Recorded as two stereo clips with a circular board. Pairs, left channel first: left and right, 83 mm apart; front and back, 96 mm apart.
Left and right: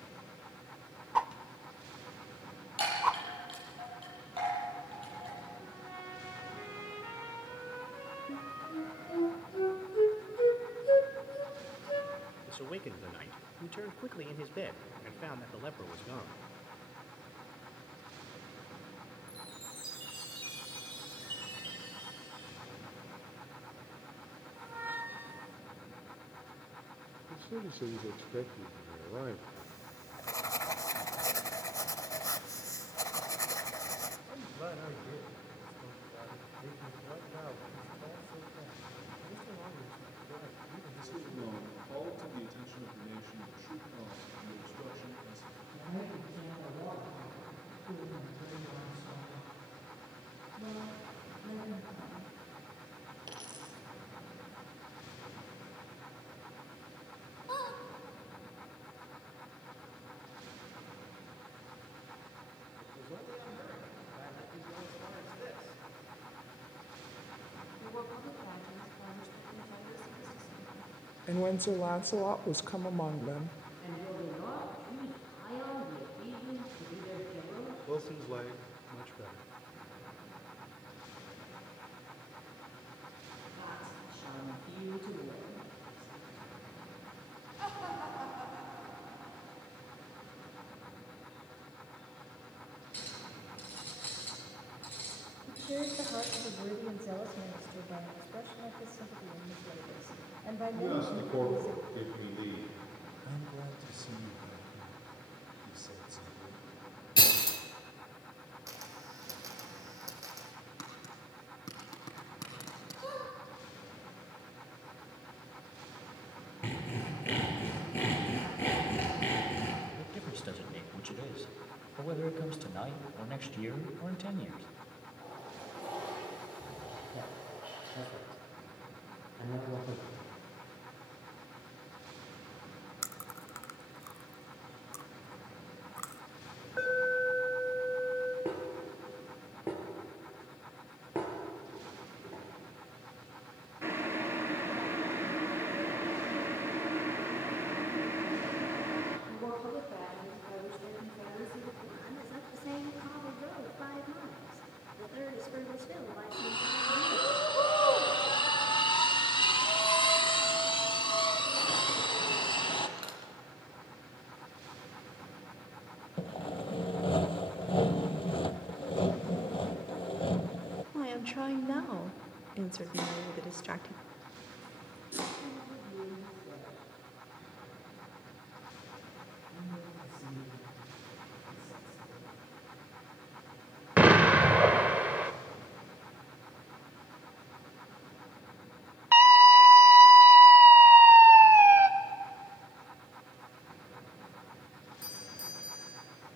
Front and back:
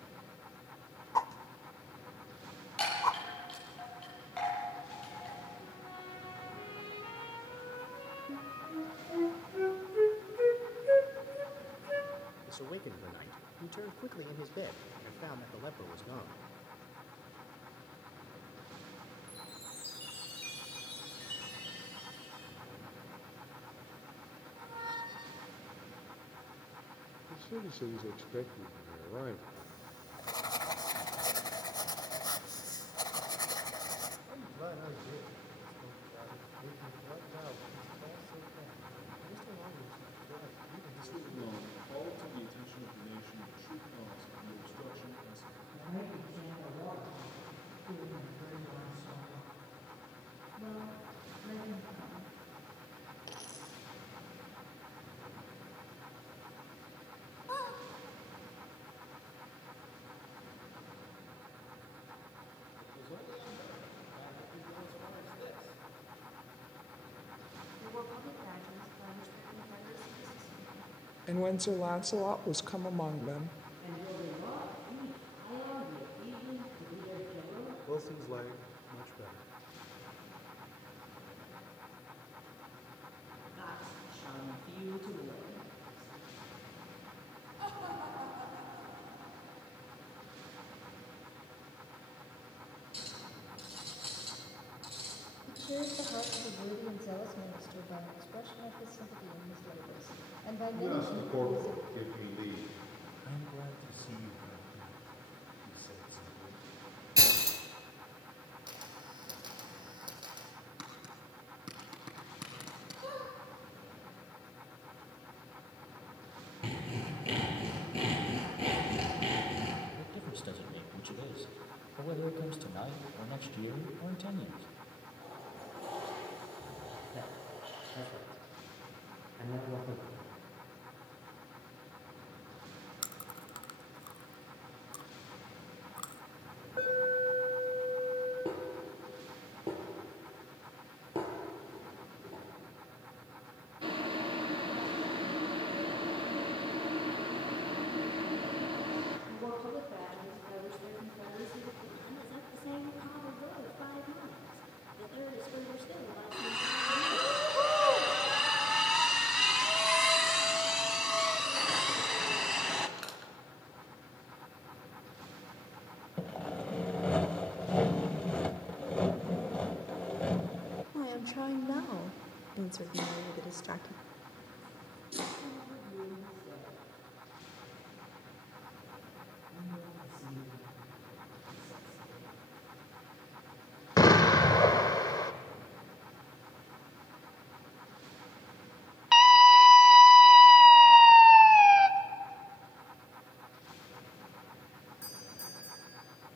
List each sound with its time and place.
1.1 s a whoosh: 20° right, 0.6 m
2.8 s a chime: 80° right, 8.5 m
5.6 s a trumpet: 30° right, 4 m
8.3 s a flute: 110° left, 1.8 m
12.5 s a man speaking: 25° left, 1.0 m
19.3 s a chime: 70° right, 7.5 m
24.6 s a squeak: 150° right, 0.7 m
27.3 s a man speaking: 55° right, 0.8 m
29.6 s writing: 45° left, 0.7 m
34.3 s a man speaking: 150° right, 2 m
40.9 s a man speaking: 45° right, 4.5 m
45.7 s a man speaking: 125° right, 8.5 m
50.6 s a woman speaking: 100° right, 5 m
53.3 s a dropped coin: 55° right, 3 m
57.5 s a squeak: 65° left, 2 m
62.8 s a man speaking: 30° right, 5 m
67.8 s a woman speaking: 130° left, 4 m
71.3 s a woman speaking: 80° left, 0.9 m
73.8 s a man speaking: 175° left, 4.5 m
77.8 s a man speaking: 20° left, 1.4 m
83.5 s a woman speaking: 100° right, 4 m
87.6 s laughter: 165° right, 3.5 m
92.9 s a clink: 160° left, 5.5 m
95.5 s a woman speaking: 30° right, 2.5 m
100.8 s a man speaking: 125° right, 6 m
103.2 s a man speaking: 70° right, 3 m
107.2 s breaking glass: 125° left, 2 m
108.7 s a camera shutter: 140° right, 3.5 m
110.8 s tapping: 140° left, 4.5 m
113.0 s a squeak: straight behind, 5 m
116.6 s sawing: 155° left, 7 m
120.0 s a man speaking: 15° left, 2.5 m
125.2 s a toilet flushing: 160° right, 8.5 m
127.1 s a man speaking: 115° right, 7.5 m
133.0 s chewing: 35° left, 0.6 m
136.8 s an alarm: 175° right, 4 m
138.4 s dishes clattering: 155° right, 6 m
143.8 s boiling: 150° right, 1.8 m
149.3 s a woman speaking: 160° left, 10 m
151.8 s a woman speaking: 35° right, 4.5 m
156.3 s a splash: 95° left, 2.0 m
163.0 s crushing: 90° right, 2.5 m
166.2 s sawing: 80° left, 0.5 m
170.9 s a woman speaking: 20° left, 1.5 m
172.9 s chopping: 155° right, 5.5 m
175.4 s a woman speaking: 95° right, 4.5 m
179.5 s a man speaking: 150° right, 8.5 m
184.0 s an explosion: 25° right, 1.2 m
189.1 s a scream: 100° right, 1.2 m
195.0 s a doorbell: 65° right, 7 m